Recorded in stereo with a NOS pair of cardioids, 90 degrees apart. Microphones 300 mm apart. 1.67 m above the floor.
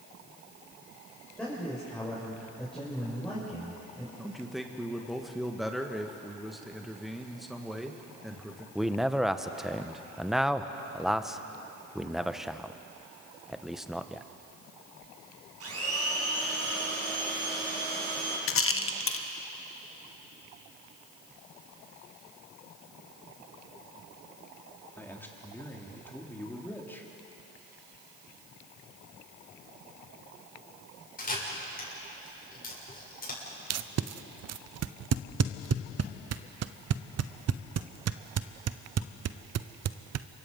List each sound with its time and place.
1.4 s a man speaking: straight ahead, 6 m
4.2 s a man speaking: straight ahead, 1.9 m
8.8 s a man speaking: straight ahead, 1.1 m
15.6 s a blender: 55° right, 7 m
18.5 s a rattle: 45° left, 1.1 m
25.0 s a man speaking: 5° left, 3.5 m
31.2 s a camera shutter: 30° left, 6.5 m
33.7 s tape being pulled: 55° right, 0.8 m